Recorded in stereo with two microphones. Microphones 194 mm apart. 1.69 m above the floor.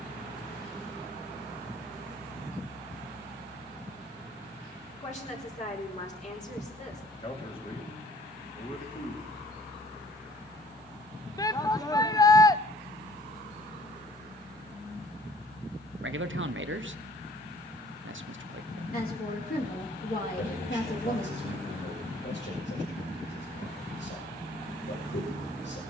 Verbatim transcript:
Question that society must answer is this. Help us, please. Who is who? Regular town maters? Yes, Mister Clayton. As for a criminal, why, that's a woman's... Let's change such a commonplace as fine and soft. What could be said?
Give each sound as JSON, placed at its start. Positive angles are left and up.
{"t": 4.9, "sound": "a woman speaking", "side_deg": 40, "distance_m": 5.5}
{"t": 7.2, "sound": "a man speaking", "side_deg": 30, "distance_m": 4.0}
{"t": 11.4, "sound": "a shout", "side_deg": 20, "distance_m": 0.5}
{"t": 16.0, "sound": "a man speaking", "side_deg": -85, "distance_m": 1.2}
{"t": 18.9, "sound": "a woman speaking", "side_deg": 50, "distance_m": 3.0}
{"t": 20.3, "sound": "a man speaking", "side_deg": 85, "distance_m": 6.0}